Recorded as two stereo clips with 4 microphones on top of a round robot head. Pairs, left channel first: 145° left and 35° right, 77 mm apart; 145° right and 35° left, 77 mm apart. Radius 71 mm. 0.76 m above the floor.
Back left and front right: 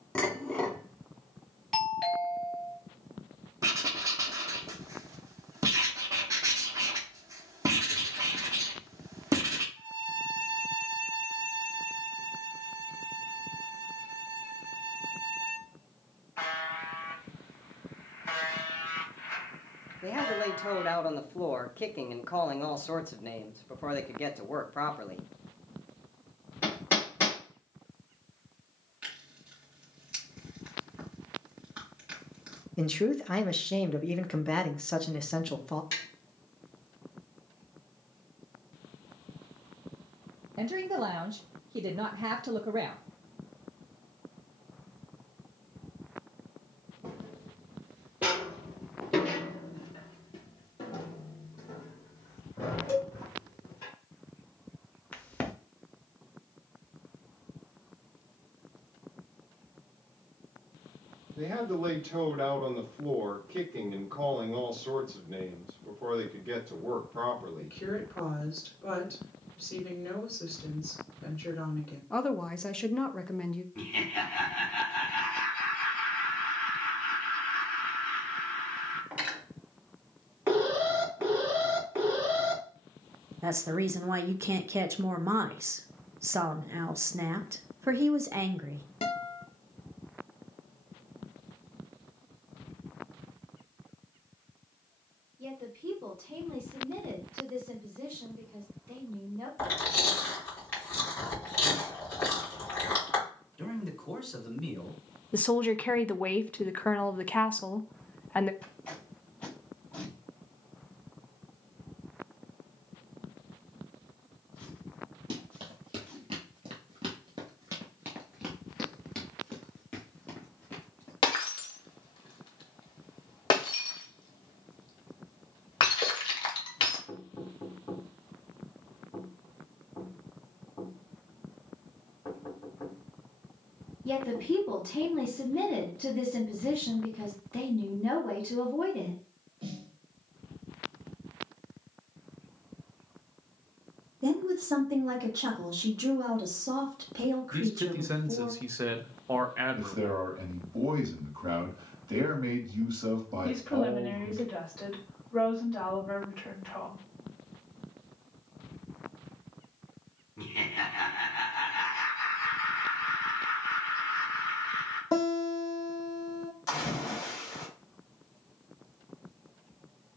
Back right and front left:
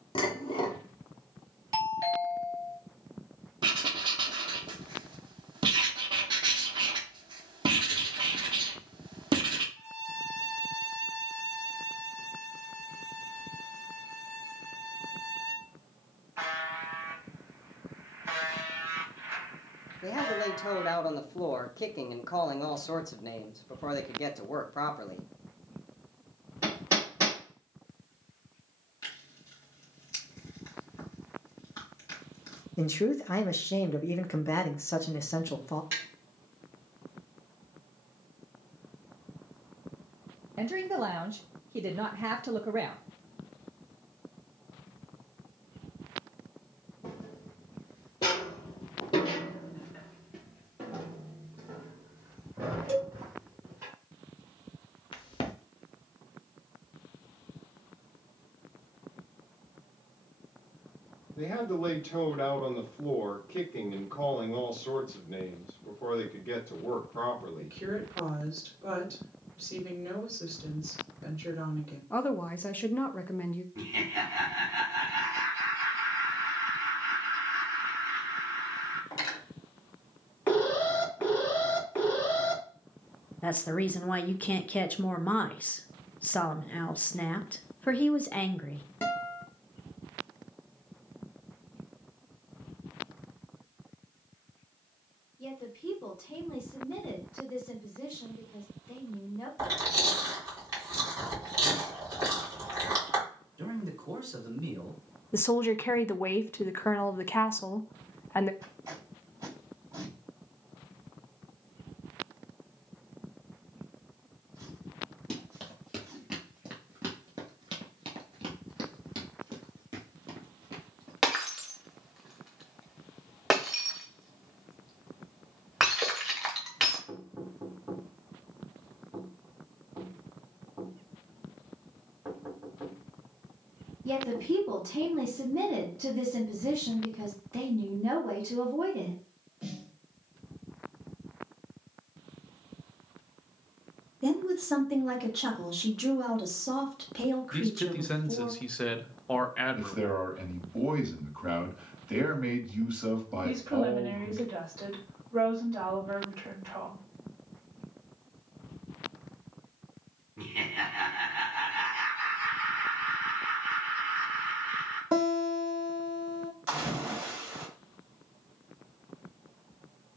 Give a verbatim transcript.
They had to lay Toad out on the floor, kicking and calling all sorts of names, before they could get to work properly. In truth, I am ashamed of even combating such an essential fault. Entering the lounge, he did not have to look around. They had to lay Toad out on the floor, kicking and calling all sorts of names, before they could get to work properly. Curate paused, but, receiving no assistance, ventured on again. Otherwise, I should not recommend you. That's the reason why you can't catch more mice, Solomon Owl snapped, for he was angry. Yet the people tamely submitted to this imposition because they knew nothing. During the course of the meal, the soldier carried the waif to the colonel of the castle, and the Yet the people tamely submitted to this imposition because they knew no way to avoid it. Then with something like a chuckle, she drew out a soft, pale creature. These pithy sentences, four... he said, are admirable. If there are any boys in the crowd, they are made use of by These preliminaries all... adjusted, Rose and Oliver returned home.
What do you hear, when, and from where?
0.1 s dishes clattering: 135° right, 1.2 m
1.7 s a doorbell: 60° left, 1.6 m
3.6 s writing: 15° left, 0.9 m
9.8 s a violin: 105° right, 1.6 m
16.4 s a buzzer: 90° left, 1.5 m
20.0 s a man speaking: 160° right, 0.7 m
26.6 s hammering: 85° left, 3 m
29.0 s tearing paper: 105° right, 2.5 m
32.8 s a man speaking: 140° right, 0.8 m
35.9 s tapping: 95° left, 2 m
40.6 s a woman speaking: 15° right, 0.6 m
47.0 s footsteps: 100° right, 2.5 m; by 53.9 s 95° left, 3.5 m
52.9 s a cowbell: 90° left, 2 m
55.1 s a crack: 140° right, 0.8 m
61.4 s a man speaking: 90° right, 2.5 m
67.6 s a woman speaking: 85° left, 3.5 m
72.1 s a woman speaking: 150° right, 0.7 m
73.8 s laughter: 80° left, 3.5 m
79.1 s cutlery clinking: 105° right, 1.4 m
80.5 s an alarm: 85° right, 2.5 m
83.4 s a woman speaking: 80° right, 0.6 m
89.0 s a guitar: 150° left, 0.5 m
95.4 s a woman speaking: 90° right, 2.5 m
99.6 s chewing: 85° left, 3.5 m
103.6 s a man speaking: 65° left, 2.5 m
105.3 s a woman speaking: 160° right, 0.6 m
108.6 s tape being pulled: 80° left, 3.5 m
115.3 s running footsteps: 65° right, 1.4 m; by 121.1 s 80° left, 2.0 m
121.2 s breaking glass: 120° left, 1.0 m
127.1 s knocking: 105° left, 2.5 m
134.1 s a woman speaking: 75° left, 1.7 m
139.6 s a snare drum: 45° right, 0.9 m
144.2 s a woman speaking: 55° right, 1.3 m
147.5 s a man speaking: 75° right, 0.8 m
149.8 s a man speaking: 40° right, 1.6 m
153.4 s a woman speaking: 75° left, 2.5 m
160.4 s laughter: 95° left, 2 m
165.1 s a guitar: 105° left, 3 m
166.7 s a splash: 95° left, 3.5 m